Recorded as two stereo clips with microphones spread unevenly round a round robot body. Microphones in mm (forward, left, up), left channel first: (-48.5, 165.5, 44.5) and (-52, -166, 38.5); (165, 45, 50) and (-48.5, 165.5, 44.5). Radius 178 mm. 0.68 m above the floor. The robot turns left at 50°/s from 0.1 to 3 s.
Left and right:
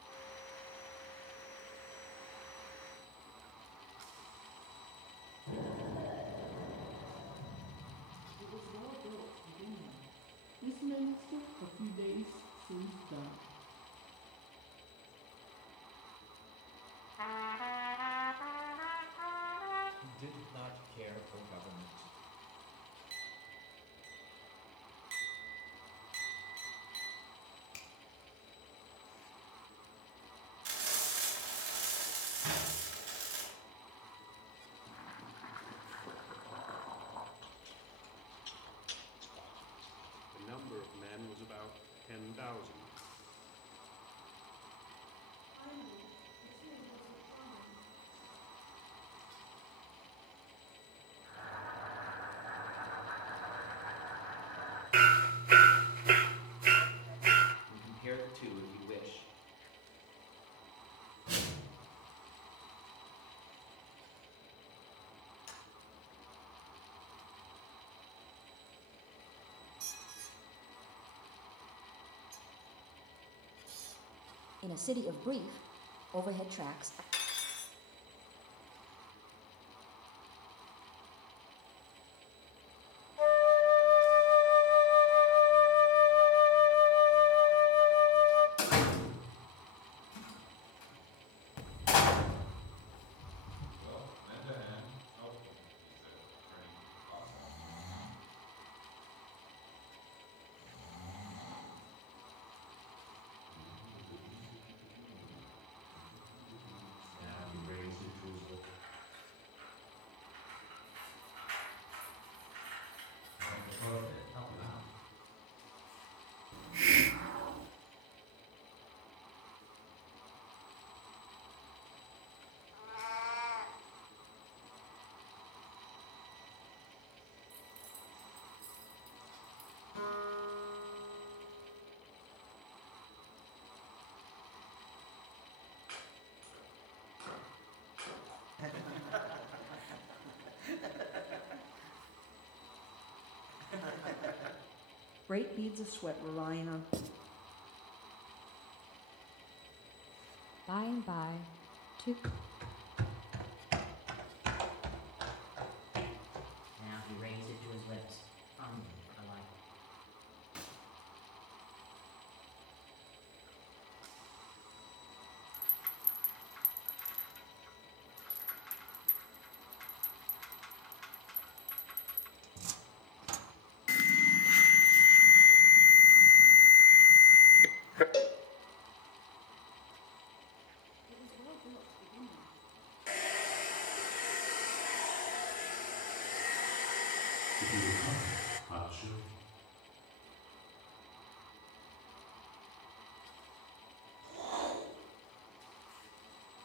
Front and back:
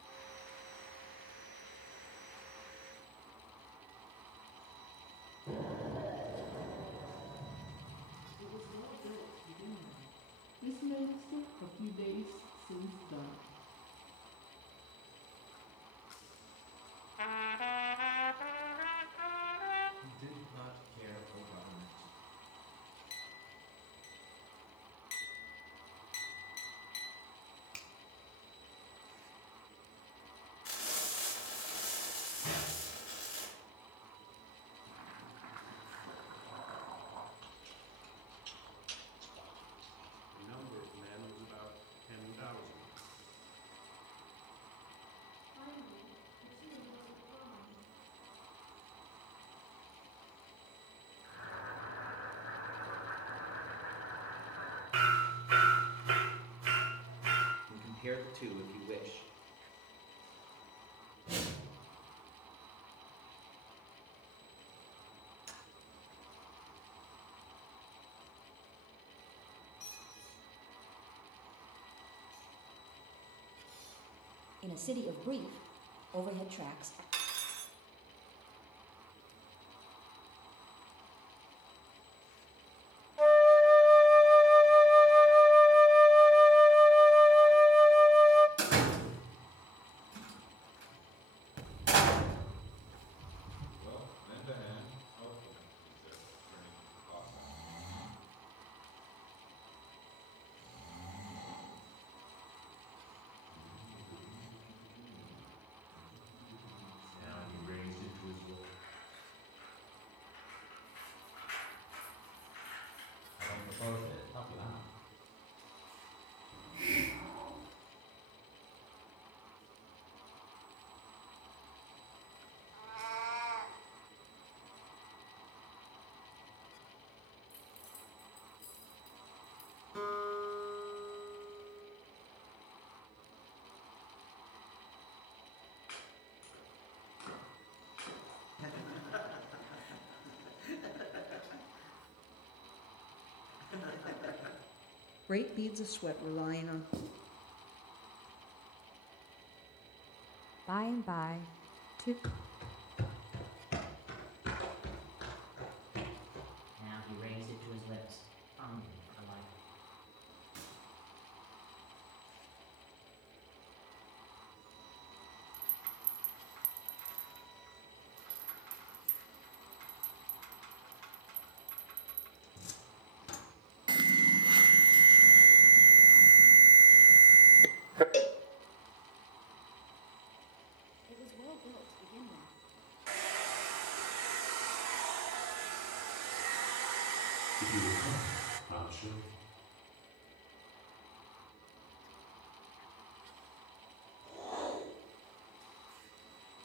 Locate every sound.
5.5 s an explosion: 70° left, 3.5 m
8.4 s a woman speaking: 20° right, 9 m
10.6 s a woman speaking: 40° right, 1.2 m
17.2 s a trumpet: 10° left, 0.6 m
20.0 s a man speaking: 160° right, 3 m
23.1 s a clink: 35° right, 4 m
27.7 s a finger snap: 55° left, 2 m
30.6 s frying: 85° right, 6 m
32.4 s knocking: 70° right, 6 m
34.9 s boiling: 170° left, 1.4 m
37.4 s chewing: 145° left, 4 m
40.3 s a man speaking: straight behind, 2.0 m
45.5 s a woman speaking: 40° right, 6.5 m
51.2 s boiling: 20° right, 9.5 m
54.9 s hammering: 155° right, 0.7 m
57.7 s a man speaking: 100° left, 2 m
61.3 s a whoosh: 135° right, 4 m
65.5 s tapping: 100° left, 4 m
69.8 s a squeak: 100° right, 1.4 m
74.6 s a woman speaking: 160° right, 1.2 m
77.1 s cutlery clinking: 145° left, 1.8 m
83.2 s a flute: 60° left, 0.8 m
88.6 s a door slam: 110° left, 4 m
93.8 s a man speaking: 65° right, 9 m
97.1 s snoring: 30° left, 5.5 m
103.5 s a man speaking: 55° right, 8.5 m
107.1 s a man speaking: 20° right, 5 m
108.6 s keys jangling: 55° right, 7.5 m
113.4 s a man speaking: 35° left, 4.5 m
116.5 s a hiss: 140° right, 0.6 m
122.7 s a cat meowing: 135° left, 1.6 m
127.5 s keys jangling: 50° right, 2.5 m
129.9 s a guitar: 60° left, 5 m
135.9 s chopping: 35° right, 7 m
138.6 s laughter: 65° right, 1.4 m
145.3 s a woman speaking: 5° left, 0.9 m
146.9 s writing: 155° right, 0.6 m
150.7 s a woman speaking: 35° left, 0.6 m
152.2 s running footsteps: 5° right, 0.6 m; by 156.6 s 95° right, 2.5 m
156.8 s a man speaking: 140° left, 2.5 m
160.6 s a gunshot: 175° right, 1.2 m
165.5 s a rattle: straight behind, 0.7 m
172.4 s a cupboard door: 75° right, 0.6 m
173.9 s an alarm: 95° left, 0.5 m
178.1 s a cowbell: 15° left, 0.9 m
181.1 s a woman speaking: 25° left, 1.6 m
183.1 s a hair dryer: 155° left, 0.8 m
187.6 s a man speaking: 15° left, 6 m
194.2 s a whoosh: 110° right, 2 m